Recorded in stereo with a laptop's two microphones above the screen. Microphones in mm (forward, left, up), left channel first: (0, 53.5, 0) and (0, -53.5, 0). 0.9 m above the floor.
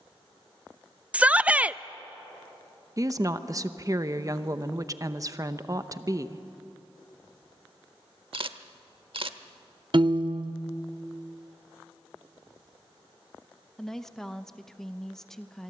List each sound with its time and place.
1.1 s a shout: 15° right (ahead or behind), 0.5 m
3.0 s a woman speaking: 35° right (ahead or behind), 0.8 m
8.3 s a camera shutter: 60° right (ahead or behind), 0.9 m
9.9 s a piano: 50° right (ahead or behind), 0.6 m
13.8 s a woman speaking: 5° left (ahead or behind), 0.8 m